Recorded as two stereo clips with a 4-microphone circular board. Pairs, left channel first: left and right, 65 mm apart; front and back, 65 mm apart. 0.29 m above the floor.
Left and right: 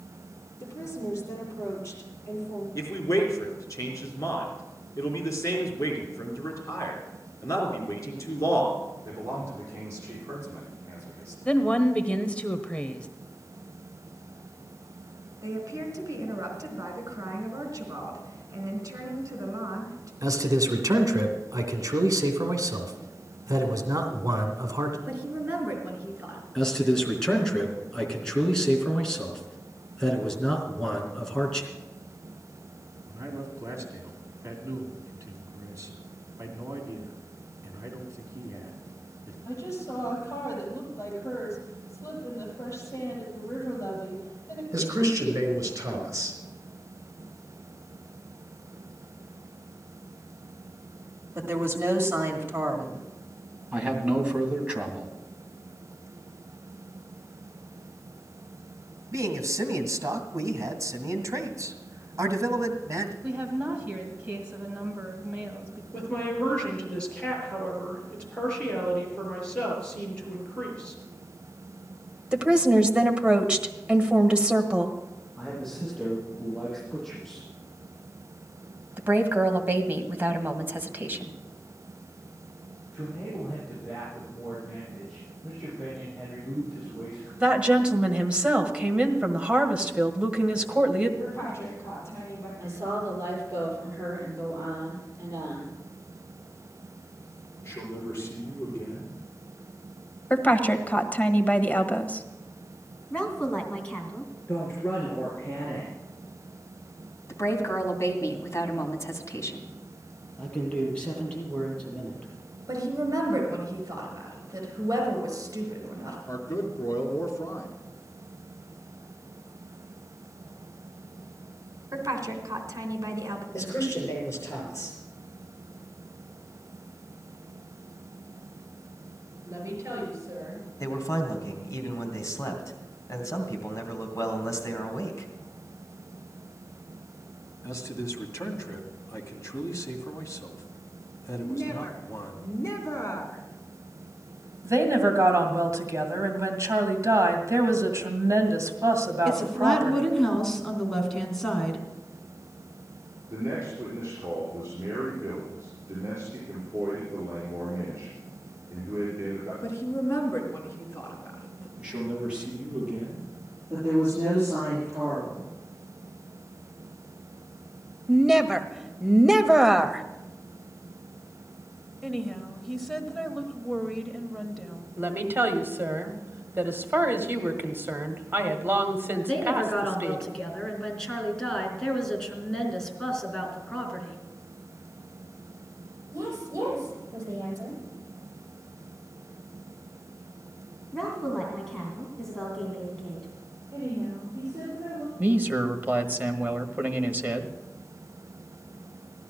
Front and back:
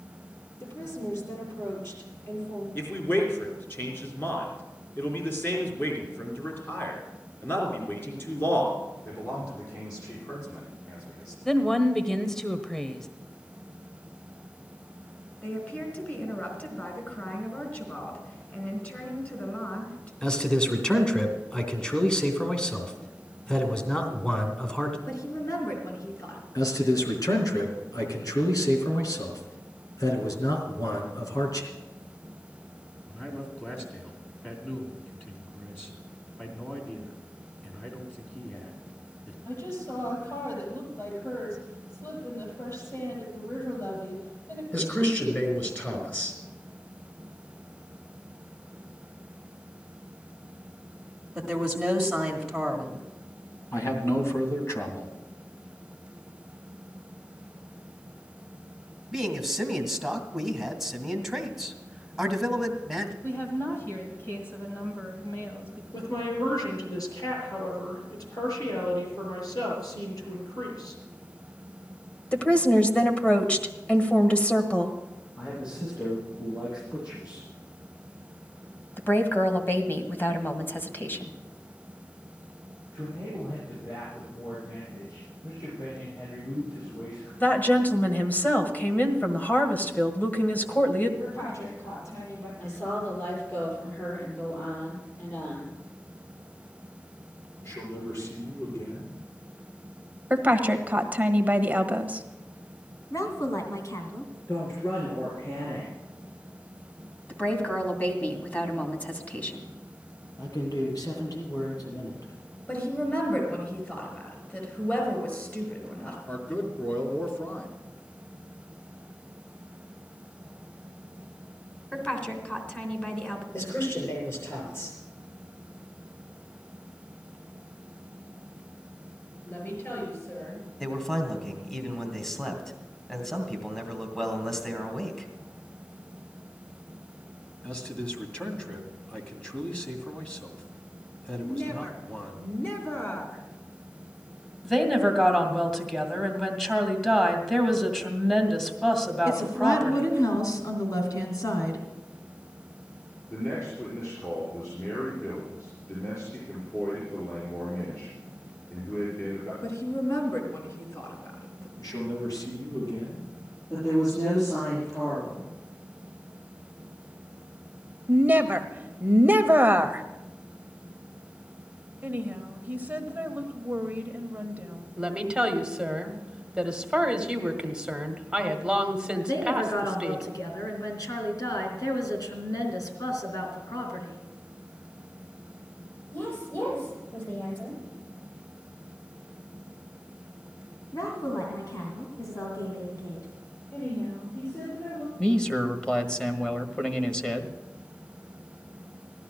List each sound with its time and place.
0.6 s a woman speaking: 40° left, 6.5 m
2.8 s a man speaking: 55° left, 3.5 m
9.0 s a man speaking: 40° right, 10 m
11.4 s a woman speaking: 70° left, 0.9 m
15.4 s a woman speaking: 60° right, 3.5 m
20.2 s a man speaking: 75° right, 2 m
25.1 s a woman speaking: 30° right, 4 m
26.6 s a man speaking: 10° left, 3.5 m
33.1 s a man speaking: 55° right, 2.5 m
39.5 s a woman speaking: 45° left, 8 m
44.7 s a man speaking: 55° right, 4.5 m
51.4 s a woman speaking: 90° right, 1.6 m
53.7 s a man speaking: 25° right, 2.5 m
59.1 s a man speaking: 90° right, 1.9 m
63.2 s a woman speaking: 30° right, 2 m
65.9 s a woman speaking: 15° left, 6.5 m
72.3 s a woman speaking: 40° right, 1.3 m
75.4 s a man speaking: 5° left, 10 m
79.0 s a woman speaking: 45° right, 1.6 m
82.9 s a man speaking: straight ahead, 8.5 m
87.4 s a woman speaking: 35° right, 1.5 m
91.2 s a woman speaking: 35° left, 9 m
92.6 s a woman speaking: 45° right, 8 m
97.6 s a man speaking: 35° left, 9.5 m
100.3 s a woman speaking: 135° left, 1.3 m
103.1 s a woman speaking: 20° left, 2.5 m
104.5 s a woman speaking: 30° left, 4 m
107.3 s a woman speaking: 60° left, 2.5 m
110.4 s a man speaking: 15° left, 6.5 m
112.7 s a woman speaking: 55° right, 4.5 m
116.3 s a man speaking: 55° left, 3 m
121.9 s a woman speaking: 65° right, 2.5 m
123.5 s a man speaking: 40° left, 8 m
129.4 s a woman speaking: 50° right, 6.5 m
130.8 s a man speaking: 80° left, 2.5 m
137.6 s a man speaking: 65° left, 2 m
141.4 s a woman speaking: 55° left, 3.5 m
144.6 s a woman speaking: 85° right, 2 m
149.2 s a woman speaking: 5° left, 3.5 m
153.3 s a man speaking: 45° right, 6 m
159.6 s a woman speaking: 40° left, 3.5 m
161.8 s a man speaking: 20° right, 7 m
163.7 s a woman speaking: 35° right, 7.5 m
168.1 s a woman speaking: 170° right, 1.0 m
172.0 s a woman speaking: 170° left, 1.4 m
175.0 s a woman speaking: 115° right, 1.6 m
179.2 s a woman speaking: 10° left, 4 m
186.1 s a woman speaking: 45° right, 9.5 m
190.9 s a woman speaking: 5° left, 3 m
193.7 s a woman speaking: 50° right, 5.5 m
195.2 s a man speaking: 65° right, 1.2 m